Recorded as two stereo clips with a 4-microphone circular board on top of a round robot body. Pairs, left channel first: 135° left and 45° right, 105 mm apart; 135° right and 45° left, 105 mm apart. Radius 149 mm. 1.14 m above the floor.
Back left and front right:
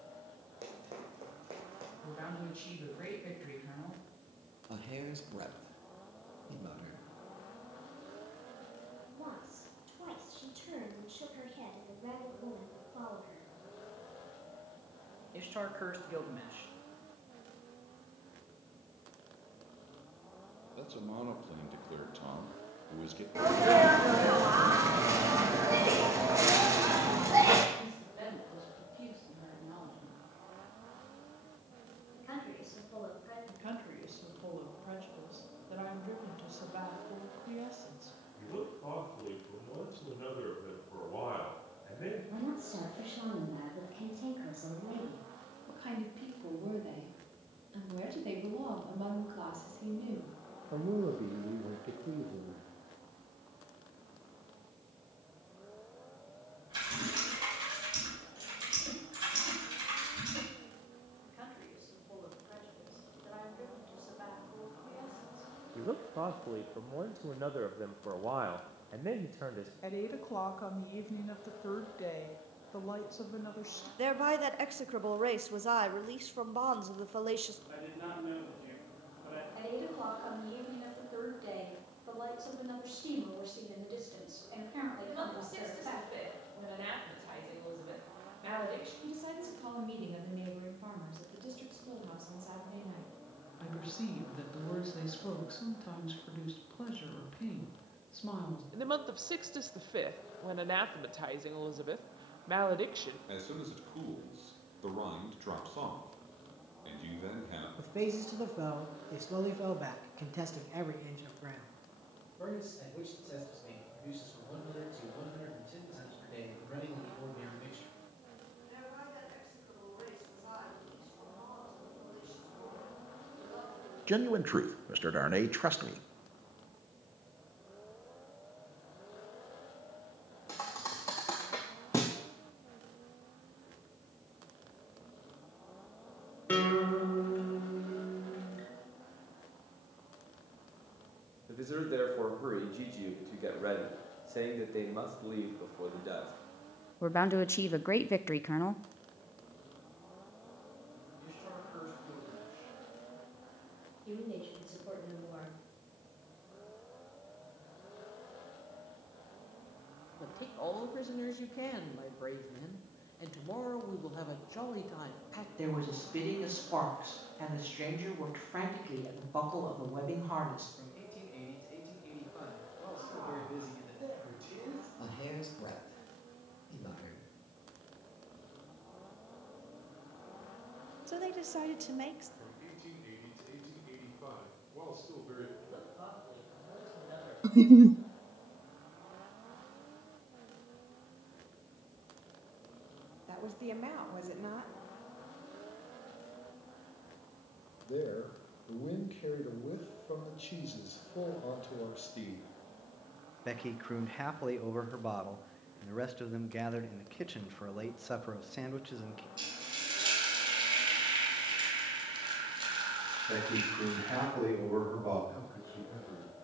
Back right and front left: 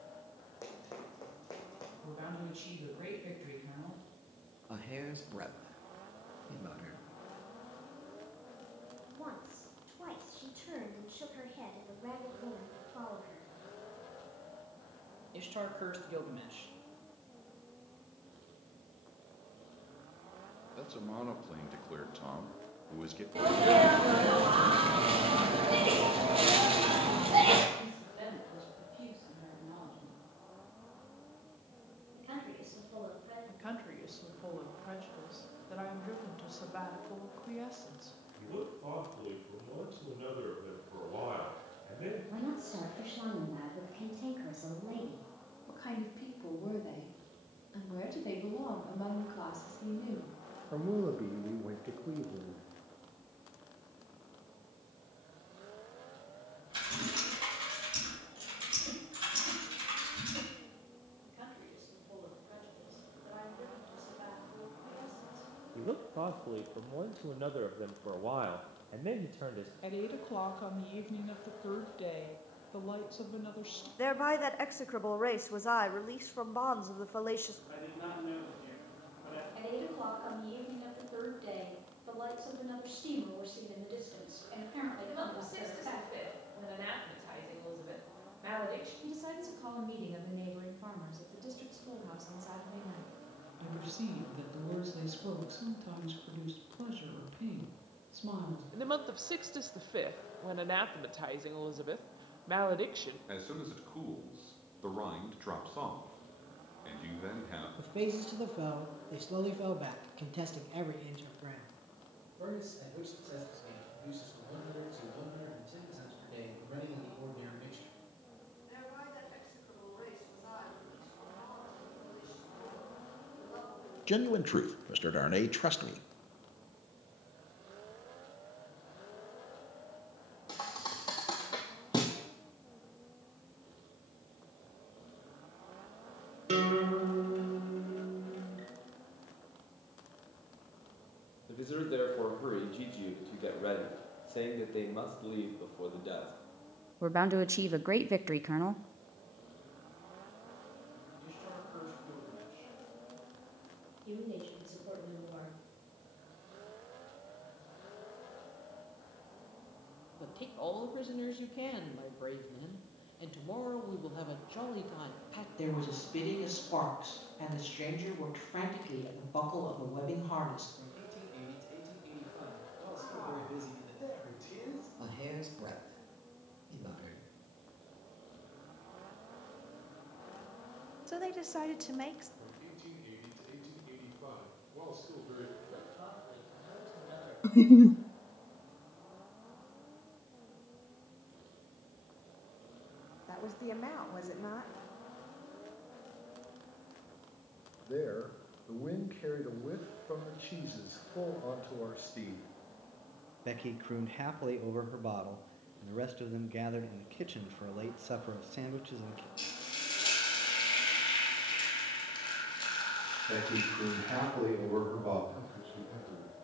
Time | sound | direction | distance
0.6 | running footsteps | 70° right | 2.5 m
2.0 | a woman speaking | 55° left | 7 m
4.7 | a man speaking | 30° right | 1.6 m
9.1 | a woman speaking | 25° right | 3 m
15.3 | a man speaking | 25° left | 1.8 m
20.8 | a man speaking | 40° right | 1.5 m
23.4 | a sneeze | 15° left | 1.9 m
27.8 | a woman speaking | 15° left | 5.5 m
32.1 | a woman speaking | 70° left | 5 m
33.5 | a woman speaking | 45° right | 2 m
38.4 | a man speaking | 70° left | 4 m
42.3 | a woman speaking | 10° right | 2 m
45.7 | a woman speaking | 80° right | 3 m
50.7 | a man speaking | 25° right | 1.3 m
56.7 | typing on a keyboard | 5° left | 7 m
61.2 | a woman speaking | 30° left | 4.5 m
65.8 | a man speaking | 15° left | 0.6 m
69.8 | a woman speaking | 165° right | 1.4 m
74.0 | a woman speaking | 65° right | 0.7 m
77.7 | a man speaking | 80° right | 3 m
79.5 | a woman speaking | 5° left | 4 m
85.0 | a woman speaking | 10° right | 6.5 m
89.0 | a woman speaking | 15° right | 2.5 m
93.6 | a woman speaking | 55° left | 2.5 m
98.7 | a woman speaking | straight ahead | 0.7 m
103.3 | a man speaking | 30° right | 2 m
107.8 | a man speaking | 15° left | 1.1 m
112.2 | a man speaking | 60° left | 5.5 m
118.7 | a woman speaking | 85° right | 5.5 m
124.1 | a man speaking | 115° right | 0.6 m
130.5 | a thud | 170° right | 0.5 m
136.5 | a guitar | 60° left | 2.5 m
141.5 | a man speaking | 105° right | 2.5 m
147.0 | a woman speaking | 85° left | 0.5 m
151.2 | a man speaking | 15° left | 6.5 m
154.1 | a woman speaking | 35° left | 6 m
160.2 | a woman speaking | 170° right | 1.5 m
165.6 | a woman speaking | 115° right | 2.5 m
170.8 | a man speaking | 60° left | 3 m
172.9 | a man speaking | 75° right | 4.5 m
175.0 | a man speaking | 90° left | 2 m
181.1 | a woman speaking | 40° right | 0.7 m
182.4 | a man speaking | 25° left | 3.5 m
185.6 | a man speaking | 15° left | 7.5 m
187.4 | a giggle | 85° right | 0.6 m
193.3 | a woman speaking | 75° right | 1.2 m
197.8 | a man speaking | 150° left | 1.4 m
203.4 | a man speaking | 45° left | 0.8 m
209.4 | frying | 90° right | 2.0 m
213.3 | a man speaking | 10° left | 8 m
215.3 | a man speaking | 75° left | 4.5 m